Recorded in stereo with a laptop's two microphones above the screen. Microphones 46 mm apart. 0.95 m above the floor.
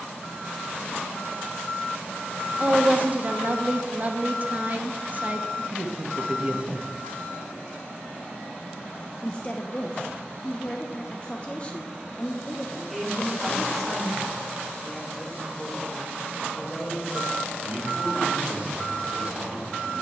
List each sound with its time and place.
2.6 s a woman speaking: 35° right (ahead or behind), 0.9 m
5.6 s a man speaking: 25° right (ahead or behind), 1.2 m
9.2 s a woman speaking: 25° left (ahead or behind), 0.6 m
12.7 s a man speaking: 5° left (ahead or behind), 3.5 m
17.6 s a man speaking: 35° right (ahead or behind), 4.5 m